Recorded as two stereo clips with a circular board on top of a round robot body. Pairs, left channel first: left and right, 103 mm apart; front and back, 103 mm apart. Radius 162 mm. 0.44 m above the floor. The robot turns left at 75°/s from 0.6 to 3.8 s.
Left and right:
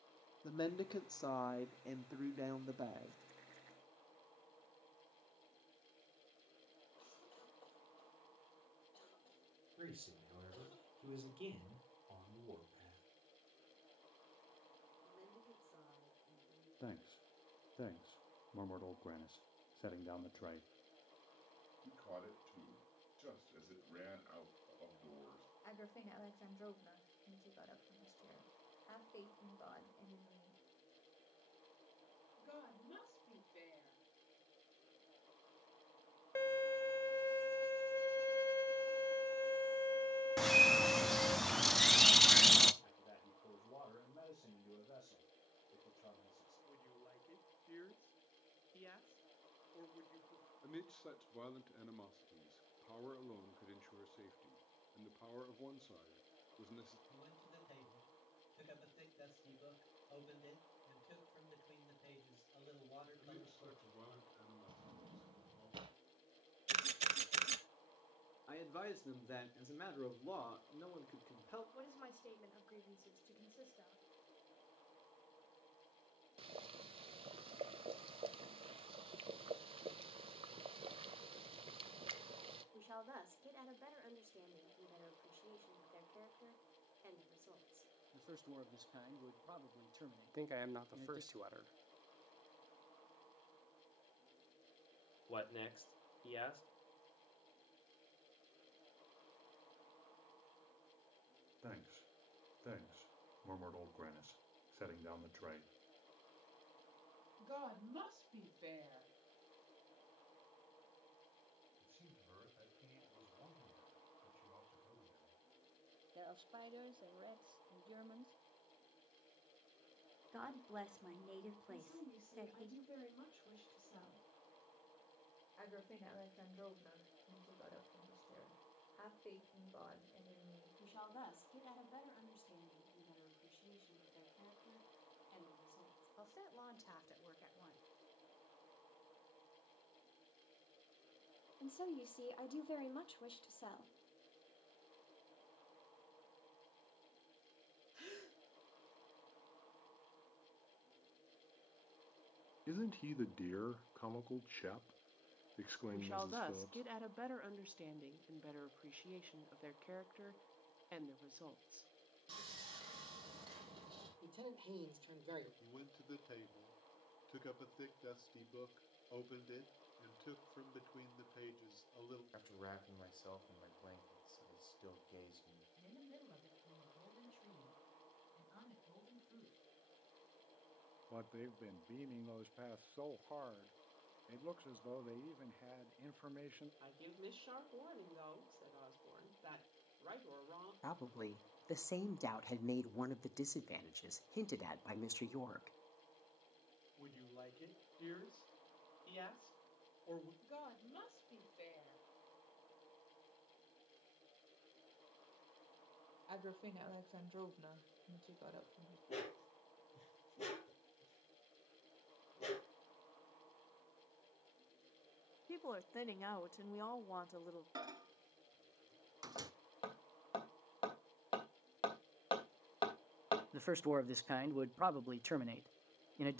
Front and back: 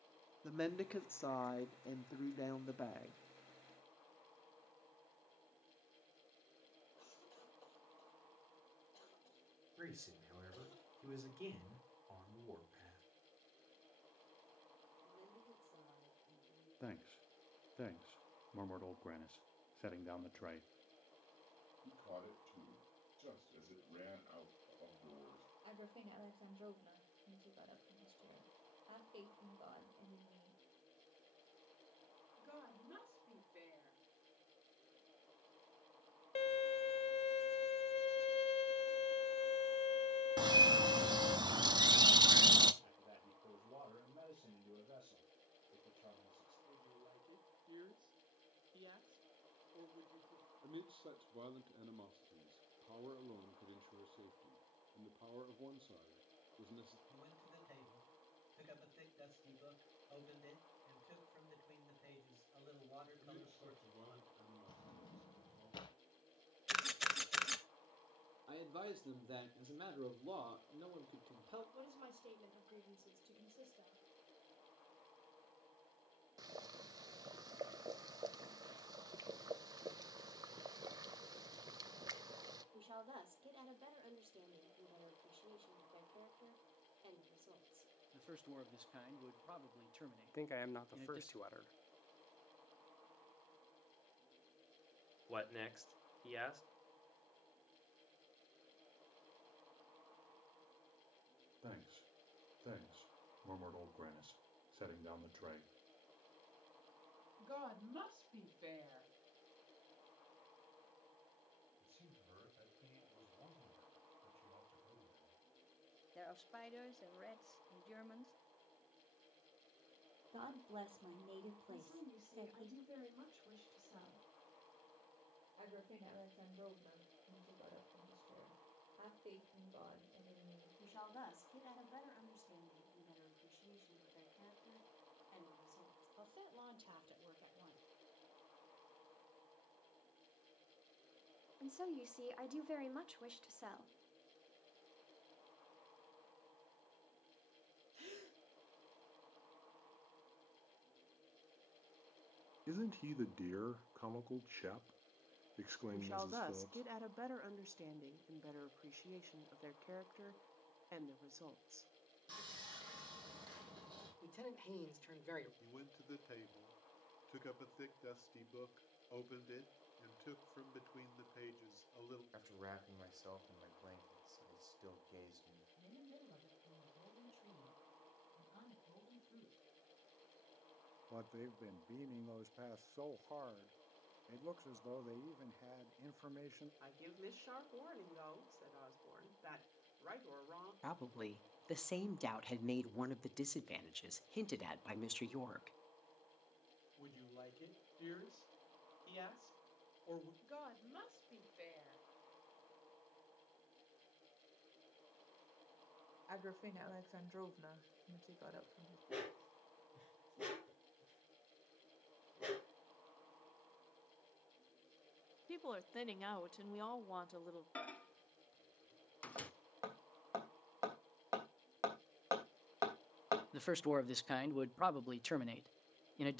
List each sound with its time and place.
0.4 s a woman speaking: 100° left, 1.1 m; by 3.2 s 95° right, 1.1 m
7.0 s a cough: 65° left, 4.5 m
9.8 s a man speaking: 115° right, 4.5 m
15.0 s a woman speaking: 165° right, 6 m
16.8 s a man speaking: 75° left, 0.9 m
21.8 s a man speaking: 170° right, 7.5 m
25.6 s a woman speaking: 150° left, 3.5 m
32.4 s a woman speaking: 110° left, 8.5 m
36.4 s a violin: 25° left, 0.6 m
40.4 s a bird: 175° left, 1.0 m
42.8 s a man speaking: 140° left, 3.5 m
46.6 s a woman speaking: 155° left, 2 m
50.6 s a man speaking: 175° left, 1.3 m
57.1 s a man speaking: 115° left, 8.5 m
63.2 s a man speaking: straight behind, 8 m
64.7 s a drawer: 45° right, 0.6 m
66.7 s a camera shutter: 90° right, 0.6 m
68.5 s a man speaking: 155° left, 1.7 m
71.7 s a woman speaking: 160° left, 3.5 m
76.4 s boiling: 125° right, 0.6 m
82.7 s a woman speaking: 155° right, 3 m
88.1 s a man speaking: 105° right, 1.3 m
90.3 s a man speaking: 50° right, 0.9 m
95.3 s a man speaking: 95° left, 1.8 m
101.6 s a man speaking: 155° right, 3 m
107.4 s a woman speaking: 140° right, 4.5 m
111.8 s a man speaking: 160° right, 7.5 m
116.2 s a woman speaking: 85° right, 1.1 m
120.3 s a woman speaking: 170° right, 2.5 m
121.7 s a woman speaking: 125° left, 7 m
125.6 s a woman speaking: 170° left, 3.5 m
130.8 s a woman speaking: 65° left, 5 m
136.2 s a woman speaking: 150° left, 2 m
141.6 s a woman speaking: 100° left, 1.8 m
147.9 s a gasp: 170° right, 8 m
152.7 s a man speaking: 145° left, 1.1 m
155.9 s a woman speaking: 155° right, 1.3 m
162.3 s sawing: 135° right, 4 m
164.2 s a man speaking: 75° right, 2 m
165.6 s a man speaking: 60° left, 1.7 m
172.3 s a man speaking: 130° left, 2.5 m
175.8 s a woman speaking: straight behind, 8.5 m
181.1 s a man speaking: 150° right, 0.7 m
186.8 s a woman speaking: 125° right, 3 m
190.8 s a woman speaking: 85° left, 1.2 m
197.0 s a woman speaking: 50° left, 3.5 m
200.4 s a woman speaking: 100° left, 3.5 m
206.3 s a woman speaking: 120° right, 2 m
209.1 s a dog barking: 100° left, 5 m
215.5 s a woman speaking: 75° left, 0.7 m
217.8 s a microwave: 70° right, 1.0 m
219.3 s hammering: 120° left, 3.5 m
223.5 s a man speaking: 85° right, 0.7 m